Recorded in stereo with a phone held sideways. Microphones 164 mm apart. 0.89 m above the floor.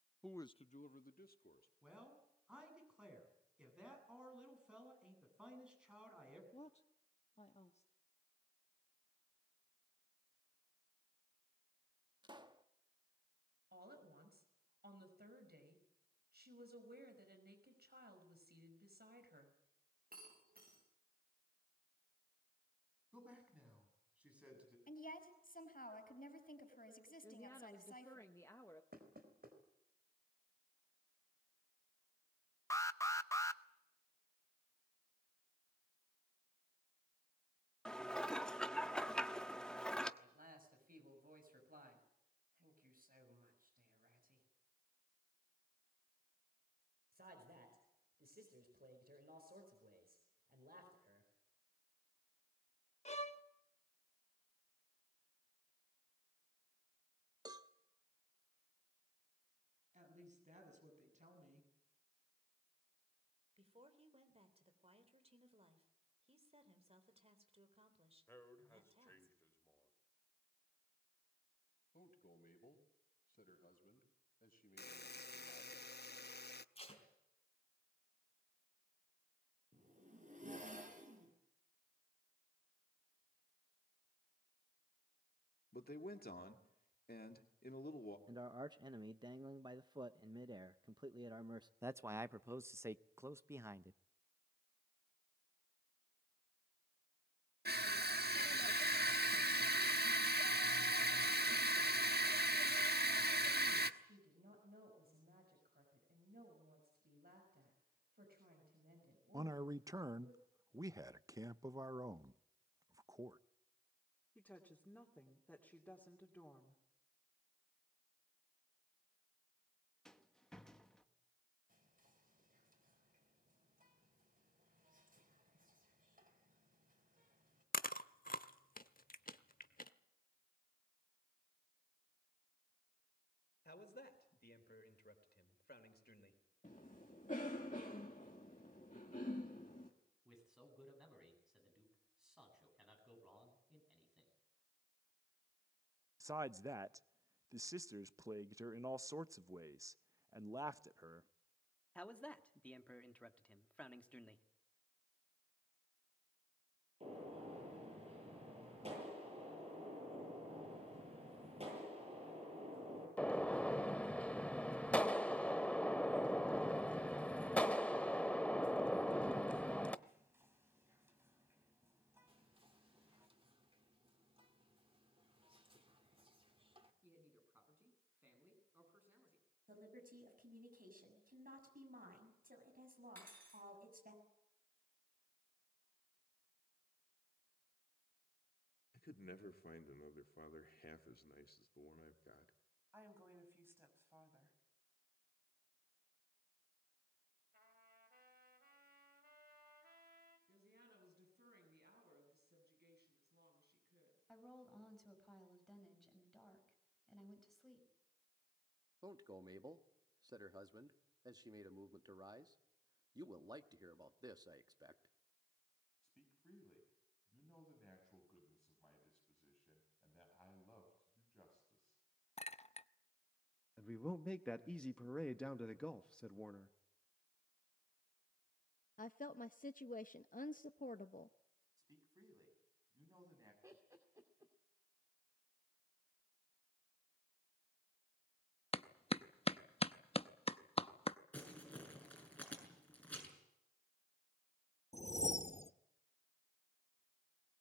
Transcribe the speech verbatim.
Who is to deliver the discourse? Well, I declare, if that our little fella ain't the finest child I ever... What? I asked. All at once, on the third day, she was aware that a naked child was seated beside her. Go back now, she said to the... And yet, somehow, I could never think of her as existing Viviana outside of Cypher. Deferring the hour of... At last, a feeble voice replied, "Thank you so much, dear Ratty." Besides that, the sisters plagued her in all sorts of ways, and laughed at her. At least that is what they tell me. Before he went back to the quiet routine of life, he set himself a task to accomplish. Harold has task... changed his mind. Don't go, Mabel, said her husband, as she made But they went on, and in a little while... And our arch enemy dangling by the foot in midair, completely at our mercy. That's why I propose to stay close behind it. He did not know it was a magic carpet, and no one wants to be laughed at for trying to mend it. On our return, we had a camp of our own, of course. He touches nothing that she doesn't adorn. How was that? The Emperor interrupted him, frowning sternly. With so good a memory, said the Duke, Sancho cannot go wrong in anything. Besides that, the sisters plagued her in all sorts of ways, and laughed at her. How was that? The Emperor interrupted him, frowning sternly. The liberty of communication cannot be mine till it has lost all its value. I could never find another father half as nice as the one I've got. I am going a few steps farther. Viviana was deferring the hour of his subjugation as long as she could. I rolled onto a pile of dunnage in the dark, and I went to sleep. Don't go, Mabel, said her husband, as she made a movement to rise. You will like to hear about this, I expect. Speak freely. You know the natural goodness of my disposition, and that I love to do justice. And we won't make that easy parade down to the Gulf, said Warner. I felt my situation unsupportable. Speak freely. You know the natural...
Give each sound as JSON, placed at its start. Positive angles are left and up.
{"t": 0.2, "sound": "a man speaking", "side_deg": 0, "distance_m": 0.5}
{"t": 1.8, "sound": "a man speaking", "side_deg": -5, "distance_m": 8.5}
{"t": 6.5, "sound": "a woman speaking", "side_deg": 40, "distance_m": 1.2}
{"t": 12.2, "sound": "a pop", "side_deg": -25, "distance_m": 1.1}
{"t": 13.7, "sound": "a woman speaking", "side_deg": -80, "distance_m": 5.5}
{"t": 20.1, "sound": "breaking glass", "side_deg": -60, "distance_m": 10.0}
{"t": 23.1, "sound": "a man speaking", "side_deg": -5, "distance_m": 8.0}
{"t": 24.9, "sound": "a woman speaking", "side_deg": 60, "distance_m": 5.0}
{"t": 27.2, "sound": "a woman speaking", "side_deg": 15, "distance_m": 1.1}
{"t": 28.9, "sound": "knocking", "side_deg": -65, "distance_m": 4.0}
{"t": 32.7, "sound": "an alarm", "side_deg": 20, "distance_m": 0.8}
{"t": 37.9, "sound": "dishes clattering", "side_deg": 5, "distance_m": 1.2}
{"t": 40.2, "sound": "a man speaking", "side_deg": -60, "distance_m": 7.0}
{"t": 47.1, "sound": "a man speaking", "side_deg": -70, "distance_m": 4.5}
{"t": 53.0, "sound": "a violin", "side_deg": 40, "distance_m": 1.1}
{"t": 57.5, "sound": "a cowbell", "side_deg": -25, "distance_m": 1.0}
{"t": 59.9, "sound": "a woman speaking", "side_deg": -45, "distance_m": 6.5}
{"t": 63.6, "sound": "a woman speaking", "side_deg": -40, "distance_m": 3.0}
{"t": 68.3, "sound": "a man speaking", "side_deg": 15, "distance_m": 3.0}
{"t": 71.9, "sound": "a man speaking", "side_deg": 65, "distance_m": 4.0}
{"t": 74.8, "sound": "a buzzer", "side_deg": 90, "distance_m": 0.6}
{"t": 76.8, "sound": "tape being pulled", "side_deg": 40, "distance_m": 4.5}
{"t": 79.7, "sound": "a zipper", "side_deg": -50, "distance_m": 6.5}
{"t": 85.7, "sound": "a man speaking", "side_deg": 70, "distance_m": 2.0}
{"t": 88.3, "sound": "a man speaking", "side_deg": -25, "distance_m": 0.7}
{"t": 91.8, "sound": "a man speaking", "side_deg": -15, "distance_m": 0.5}
{"t": 97.7, "sound": "crushing", "side_deg": -80, "distance_m": 1.3}
{"t": 104.0, "sound": "a woman speaking", "side_deg": -70, "distance_m": 6.0}
{"t": 109.3, "sound": "a man speaking", "side_deg": -20, "distance_m": 0.6}
{"t": 114.3, "sound": "a woman speaking", "side_deg": 10, "distance_m": 2.5}
{"t": 120.0, "sound": "a rattle", "side_deg": 5, "distance_m": 1.6}
{"t": 121.7, "sound": "whispering", "side_deg": -60, "distance_m": 5.0}
{"t": 127.7, "sound": "chewing", "side_deg": 60, "distance_m": 0.8}
{"t": 133.7, "sound": "a man speaking", "side_deg": 80, "distance_m": 4.0}
{"t": 136.6, "sound": "a cough", "side_deg": 50, "distance_m": 2.0}
{"t": 140.2, "sound": "a man speaking", "side_deg": -5, "distance_m": 9.0}
{"t": 146.2, "sound": "a man speaking", "side_deg": -20, "distance_m": 0.6}
{"t": 151.9, "sound": "a man speaking", "side_deg": 10, "distance_m": 1.6}
{"t": 157.0, "sound": "a gunshot", "side_deg": -40, "distance_m": 9.0}
{"t": 163.2, "sound": "a gunshot", "side_deg": 10, "distance_m": 0.9}
{"t": 170.1, "sound": "whispering", "side_deg": -15, "distance_m": 6.0}
{"t": 172.3, "sound": "whispering", "side_deg": -35, "distance_m": 2.5}
{"t": 177.0, "sound": "a man speaking", "side_deg": -10, "distance_m": 7.5}
{"t": 179.7, "sound": "a woman speaking", "side_deg": -60, "distance_m": 6.5}
{"t": 183.2, "sound": "cutlery clinking", "side_deg": 15, "distance_m": 8.0}
{"t": 188.9, "sound": "a man speaking", "side_deg": 70, "distance_m": 1.7}
{"t": 192.9, "sound": "a woman speaking", "side_deg": -15, "distance_m": 6.0}
{"t": 197.5, "sound": "a trumpet", "side_deg": -75, "distance_m": 5.0}
{"t": 200.5, "sound": "a woman speaking", "side_deg": -85, "distance_m": 7.0}
{"t": 204.3, "sound": "a woman speaking", "side_deg": 0, "distance_m": 6.5}
{"t": 209.0, "sound": "a man speaking", "side_deg": -25, "distance_m": 1.3}
{"t": 216.0, "sound": "a man speaking", "side_deg": 5, "distance_m": 5.5}
{"t": 222.4, "sound": "a clink", "side_deg": 40, "distance_m": 0.5}
{"t": 223.8, "sound": "a man speaking", "side_deg": 5, "distance_m": 0.8}
{"t": 229.0, "sound": "a woman speaking", "side_deg": 55, "distance_m": 0.6}
{"t": 231.8, "sound": "a man speaking", "side_deg": -20, "distance_m": 8.5}
{"t": 233.6, "sound": "laughter", "side_deg": -20, "distance_m": 2.5}
{"t": 238.7, "sound": "a clap", "side_deg": 35, "distance_m": 0.7}
{"t": 241.3, "sound": "crumpling", "side_deg": 10, "distance_m": 6.5}
{"t": 244.9, "sound": "a whoosh", "side_deg": 45, "distance_m": 0.9}